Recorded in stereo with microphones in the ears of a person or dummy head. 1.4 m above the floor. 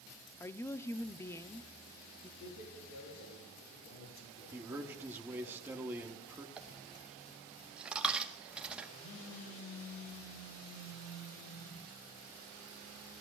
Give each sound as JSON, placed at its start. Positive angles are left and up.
{"t": 0.4, "sound": "a woman speaking", "side_deg": 10, "distance_m": 0.6}
{"t": 2.4, "sound": "a man speaking", "side_deg": 85, "distance_m": 8.5}
{"t": 4.5, "sound": "a man speaking", "side_deg": -15, "distance_m": 1.0}
{"t": 6.6, "sound": "a dropped coin", "side_deg": -10, "distance_m": 1.0}
{"t": 9.0, "sound": "a phone buzzing", "side_deg": 70, "distance_m": 2.5}